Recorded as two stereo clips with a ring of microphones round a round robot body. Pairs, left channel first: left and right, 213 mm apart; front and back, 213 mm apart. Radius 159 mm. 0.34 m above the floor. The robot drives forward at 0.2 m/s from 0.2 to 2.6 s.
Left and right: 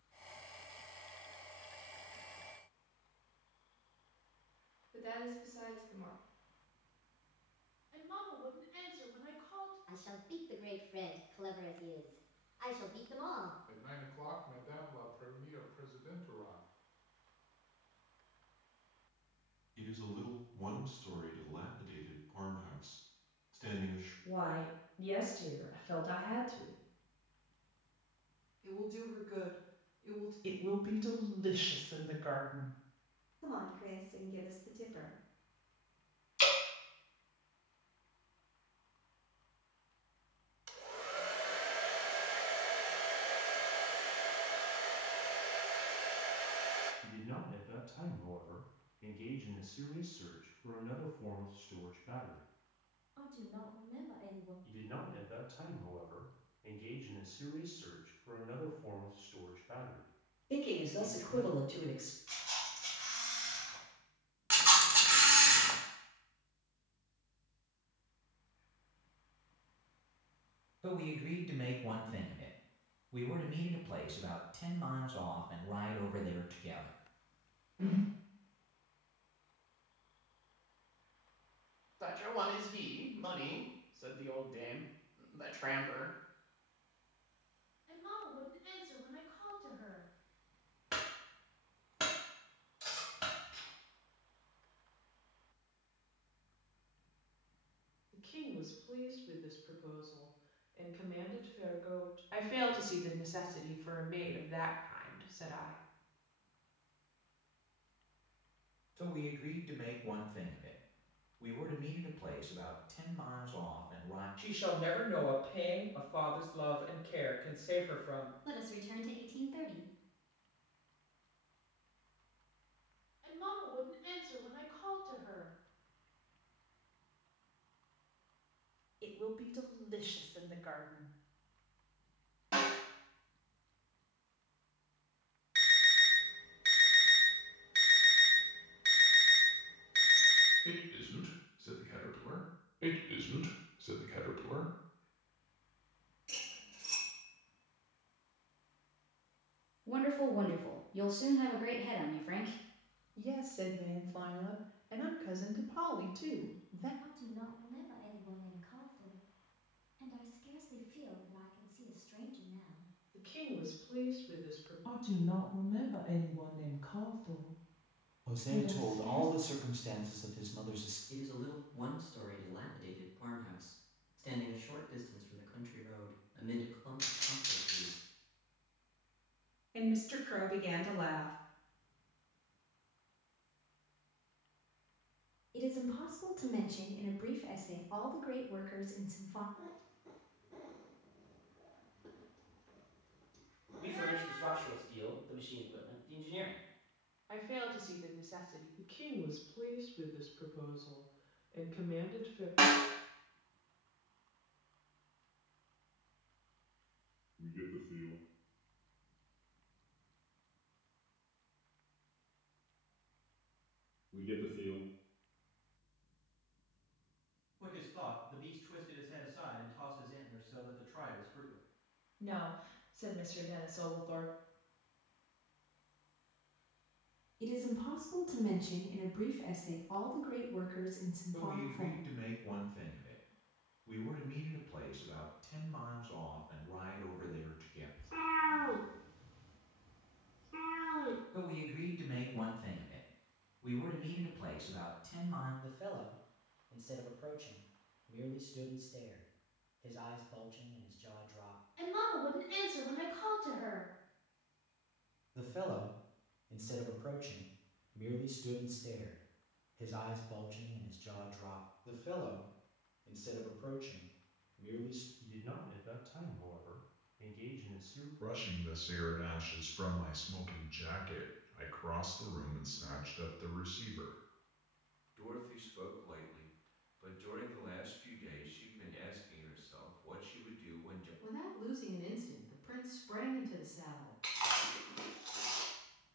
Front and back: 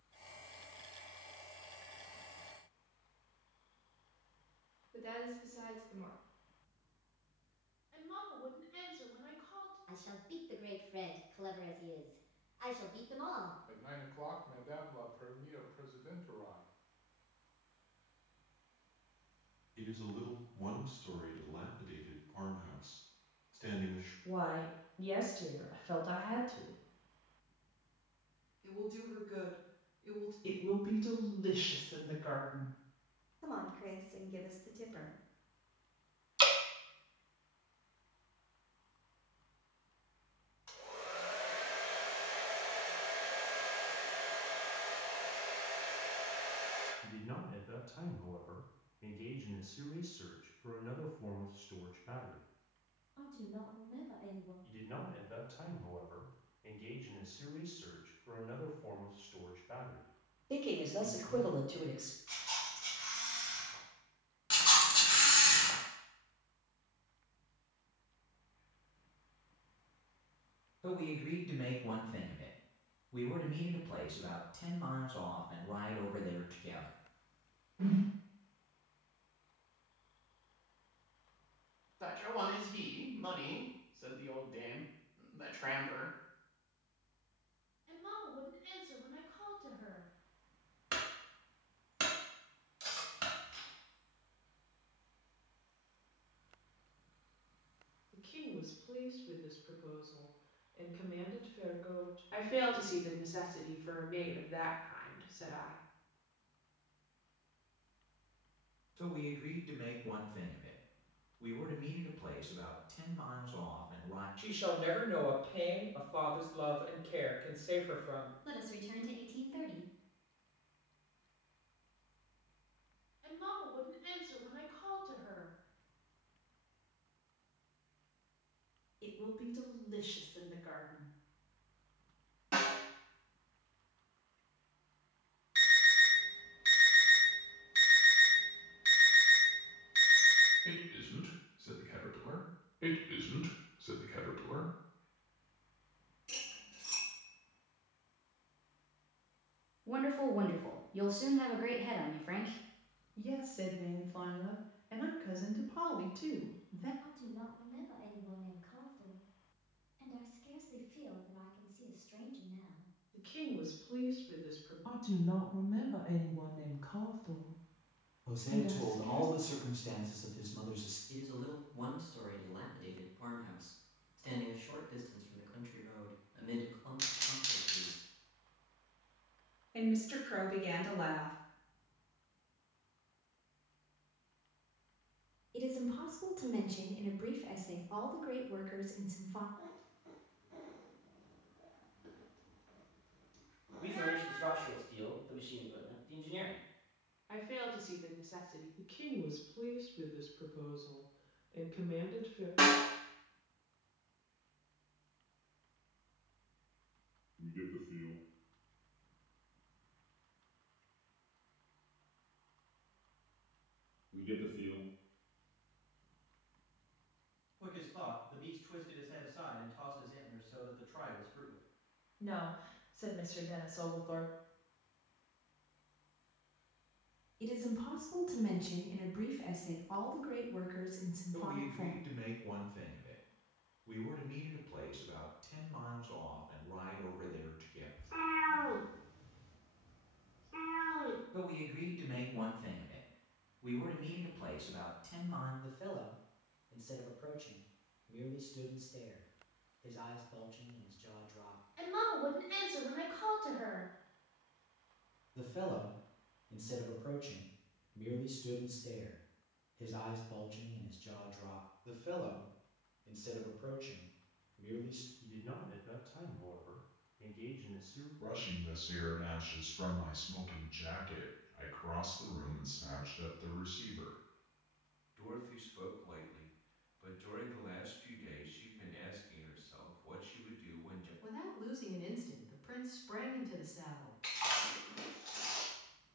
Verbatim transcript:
But that is besides the mark. And Mama wouldn't answer when I called. I shall beat the great Fred, clever as he is. I shall beat them all. At nine o'clock, Madame la Première Presidente arrived. It is a little one-storied, dilapidated farmhouse, standing a sh- Why, yes, dear, I felt I had to. It will do her good. It will... T- it will be delicious in the garden. Come on, Chris, and give us the tipper. He did not at that time, however, engage in a serious search for another form of storage battery. I do not remember anyone. He did not at that time, however, engage in a serious search for another form of storage battery. Thinking is thus equivalent to an ex- So we agreed to make one thing of it. We were to meet at a place about ten miles off and ride over there together. Such a one is he, Money, said the old dame, the tramper. And Mama wouldn't answer when I called to her. The king was pleased with this proposal, and commanded Fergot. I fail to see the necessity for a maid of that kind, said I. So we agreed to make one thing of it. We were to meet at a place about ten miles off and ride. She shall never know a pang a father's love and care can save her from. Let us return to eighteen thirty. And Mama wouldn't answer when I called to her. It will be delicious in the garden. It isn't, said the caterpillar. It isn't, said the caterpillar. Wonderful, wonderful. You'll soon have a great head on you, Frank. Yes, said Van, flying up. And I'm cousin to Polly, too. That I do not remember anyone named Caulfield. And I scarcely feel that I can see a stranger now. The king was pleased with this proposal. I do not remember anyone named Caulfield. Hosea told all the circumstances of his mother's escape. It is a little one-story, dilapidated farmhouse, standing a short distance from the country road, amid a clump of poplar trees. And Mister Crow began to laugh. It is impossible to mention in a brief essay all the great workers in symphonic... We furnish the structural steel, the machine equipment, the engineering. I fail to see the necessity. The king was pleased with this proposal and commanded Fer- We get the feel. We get the feel. Quick as thought, the beast twisted his head aside and tossed his antlers so that the try was fruitless. No, said Mister Dennis Oglethorpe. It is impossible to mention in a brief essay all the great workers in symphonic form. So we agreed form. to make one thing of it. We were to meet at a place about ten miles off and ride over there together. Ow! Ow! So we agreed to make one thing of it. We were to meet at a place about ten miles. The fellow, instead of approaching, merely stood and stared, his eyes bulging and his jaw dropped. And Mama wouldn't answer when I called to her. The fellow, instead of approaching, merely stood and stared, his eyes bulging and his jaw dropped. The fellow, instead of approaching, merely st- He did not at that time, however, engage in a serious... Brushing the cigarette ashes from my smoking jacket, I crossed the room and snatched up the receiver. Dorothy spoke lightly, but during the last few days she'd been asking herself what she would do when... Without losing an instant, the prince sprang into the saddle.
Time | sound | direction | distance
4.9 | a woman speaking | 145° right | 1.8 m
7.9 | a woman speaking | 110° right | 1.2 m
9.9 | a woman speaking | 170° right | 0.9 m
13.7 | a man speaking | 175° left | 1.4 m
19.8 | a man speaking | 140° right | 1.9 m
24.2 | a woman speaking | 120° left | 1.2 m
28.6 | a woman speaking | 145° right | 1.7 m
30.4 | a woman speaking | 45° right | 1.1 m
33.4 | a woman speaking | 70° left | 1.5 m
36.4 | dripping | 120° left | 0.5 m
40.7 | a hair dryer | 80° right | 0.7 m
47.0 | a man speaking | 70° left | 1.0 m
53.2 | a woman speaking | 30° right | 1.0 m
54.6 | a man speaking | 115° right | 1.4 m
60.5 | a man speaking | 125° left | 1.1 m
62.3 | a camera shutter | 130° right | 1.3 m
64.5 | a camera shutter | 20° right | 0.6 m
70.8 | a man speaking | 50° right | 1.1 m
77.8 | a whoosh | 135° right | 0.5 m
82.0 | a man speaking | 120° right | 1.2 m
87.9 | a woman speaking | 140° left | 1.5 m
90.9 | a clunk | straight behind | 0.8 m
92.8 | cutlery clinking | 175° left | 1.3 m
98.1 | a woman speaking | 125° right | 1.1 m
102.3 | a woman speaking | 25° right | 1.0 m
109.0 | a man speaking | 155° right | 1.4 m
114.4 | a woman speaking | 140° left | 1.1 m
118.5 | a woman speaking | 130° right | 1.0 m
123.2 | a woman speaking | 140° right | 1.6 m
129.0 | a woman speaking | 65° right | 0.9 m
132.5 | a snare drum | 145° right | 1.3 m
135.6 | an alarm | 115° right | 1.2 m
140.6 | a man speaking | 165° right | 1.9 m
142.8 | a man speaking | 105° right | 1.0 m
146.3 | cutlery clinking | 130° right | 2.0 m
149.9 | a woman speaking | 110° left | 0.8 m
153.2 | a woman speaking | 65° right | 0.8 m
157.0 | a woman speaking | 105° right | 1.1 m
163.1 | a woman speaking | 170° right | 2.0 m
164.8 | a woman speaking | 60° left | 0.9 m
168.3 | a man speaking | 65° right | 0.9 m
171.1 | a man speaking | 160° left | 1.4 m
177.0 | a pop | 170° left | 1.1 m
179.7 | a woman speaking | straight behind | 1.5 m
185.5 | a woman speaking | 145° left | 1.1 m
189.6 | a cat meowing | 165° right | 1.1 m
193.8 | a man speaking | 130° right | 1.7 m
197.3 | a woman speaking | 75° right | 0.9 m
198.8 | a woman speaking | 165° left | 0.9 m
202.6 | a snare drum | 120° right | 0.6 m
207.4 | a man speaking | 165° right | 1.0 m
214.1 | a man speaking | 160° right | 1.8 m
217.6 | a man speaking | 110° right | 1.2 m
222.2 | a woman speaking | 70° left | 1.1 m
227.4 | a woman speaking | 75° left | 1.1 m
231.3 | a man speaking | 165° left | 1.1 m
238.0 | a cat meowing | 135° right | 1.7 m
241.3 | a man speaking | 160° left | 1.6 m
245.6 | a man speaking | 75° right | 1.1 m
251.8 | a woman speaking | 100° left | 1.3 m
255.3 | a man speaking | 25° right | 0.9 m
261.9 | a man speaking | 155° left | 1.1 m
265.2 | a man speaking | 40° right | 1.0 m
268.2 | a man speaking | 35° right | 1.6 m
275.2 | a man speaking | 110° right | 1.6 m
281.2 | a woman speaking | 90° left | 1.4 m
284.2 | chewing | 30° right | 1.2 m